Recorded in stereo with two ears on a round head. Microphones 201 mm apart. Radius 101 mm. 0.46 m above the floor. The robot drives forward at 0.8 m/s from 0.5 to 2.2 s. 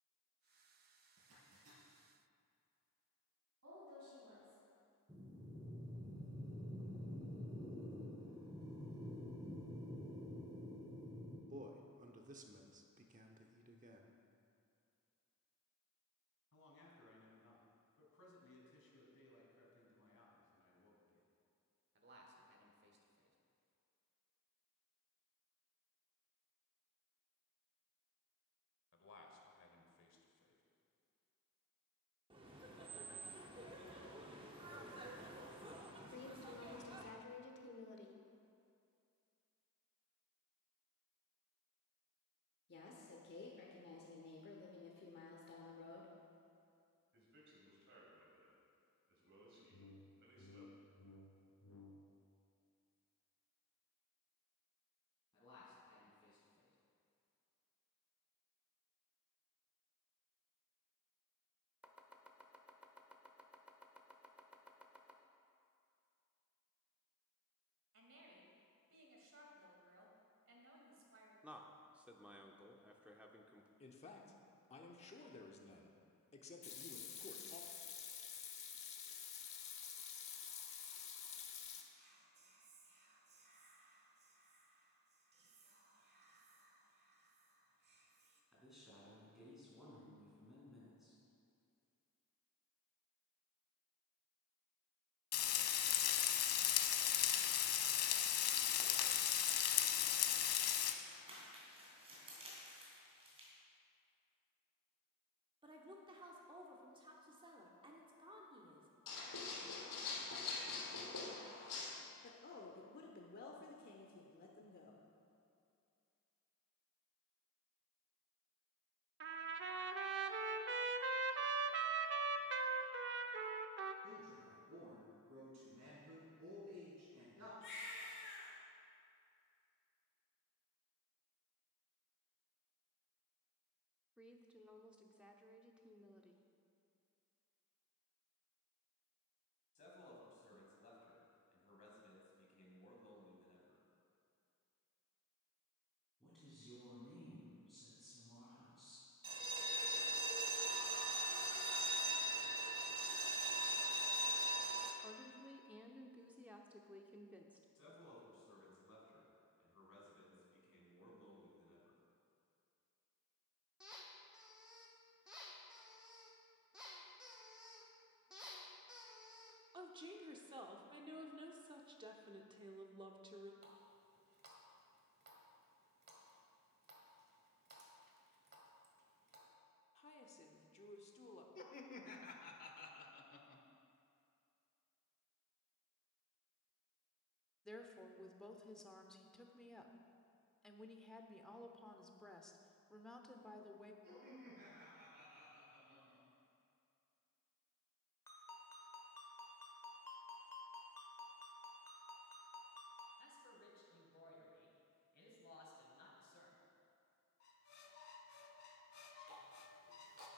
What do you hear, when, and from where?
1.2 s a zipper: 70° right (ahead or behind), 4 m; by 2.1 s 85° right, 3.5 m
3.6 s a woman speaking: 65° right (ahead or behind), 3.5 m
5.1 s breathing: 20° right (ahead or behind), 1.4 m
11.5 s a man speaking: 35° right (ahead or behind), 0.9 m
16.5 s a man speaking: 60° left (ahead or behind), 3 m
21.9 s a man speaking: 50° right (ahead or behind), 1.6 m
28.9 s a man speaking: 60° left (ahead or behind), 1.8 m
32.3 s laughter: 25° right (ahead or behind), 0.8 m
36.1 s a woman speaking: 50° left (ahead or behind), 1.4 m
42.7 s a woman speaking: 45° left (ahead or behind), 1.2 m
47.1 s a man speaking: 55° right (ahead or behind), 3 m
49.7 s a whoosh: 75° left (ahead or behind), 1.0 m
55.3 s a man speaking: 20° left (ahead or behind), 3.5 m
61.8 s chopping: 5° right (ahead or behind), 0.8 m
67.9 s a woman speaking: 60° right (ahead or behind), 2 m
71.4 s a man speaking: 5° right (ahead or behind), 0.8 m
73.8 s a man speaking: 30° left (ahead or behind), 0.9 m
76.6 s a running tap: 30° left (ahead or behind), 1.0 m
81.9 s whispering: 45° right (ahead or behind), 1.7 m
88.5 s a man speaking: centre (ahead or behind), 4 m
95.3 s frying: 70° left (ahead or behind), 0.9 m
101.0 s crumpling: 25° right (ahead or behind), 3 m
105.6 s a woman speaking: 20° right (ahead or behind), 1.2 m
109.1 s writing: 75° left (ahead or behind), 3.5 m
112.2 s a woman speaking: 40° left (ahead or behind), 1.0 m
119.2 s a trumpet: 50° right (ahead or behind), 0.6 m
124.0 s a man speaking: 80° right, 4 m
127.6 s a baby crying: 55° left (ahead or behind), 3.5 m
134.2 s a woman speaking: 5° right (ahead or behind), 0.7 m
139.8 s a man speaking: 35° left (ahead or behind), 3 m
146.2 s a woman speaking: centre (ahead or behind), 3.5 m
149.2 s a bell: 25° right (ahead or behind), 0.9 m
155.0 s a woman speaking: 5° right (ahead or behind), 0.8 m
157.8 s a man speaking: 65° left (ahead or behind), 4.5 m
163.8 s a squeak: 5° right (ahead or behind), 2 m
169.7 s a woman speaking: 20° right (ahead or behind), 0.8 m
173.6 s a running tap: 45° right (ahead or behind), 1.7 m
179.9 s a woman speaking: 30° left (ahead or behind), 1.1 m
181.6 s laughter: 40° left (ahead or behind), 1.2 m
187.7 s a woman speaking: 5° left (ahead or behind), 0.9 m
194.0 s laughter: 45° right (ahead or behind), 3 m
198.3 s a ringtone: 15° left (ahead or behind), 1.2 m
203.2 s a man speaking: 45° left (ahead or behind), 3 m
207.4 s a squeak: 50° left (ahead or behind), 1.0 m
209.3 s a running tap: 45° right (ahead or behind), 4 m